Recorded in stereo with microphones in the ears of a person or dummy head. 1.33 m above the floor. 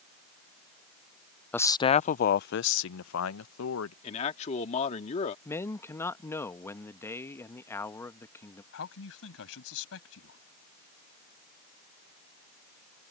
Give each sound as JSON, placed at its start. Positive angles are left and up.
{"t": 1.5, "sound": "a man speaking", "side_deg": 10}
{"t": 4.0, "sound": "a man speaking", "side_deg": 35}
{"t": 5.5, "sound": "a man speaking", "side_deg": 15}
{"t": 8.7, "sound": "a man speaking", "side_deg": 80}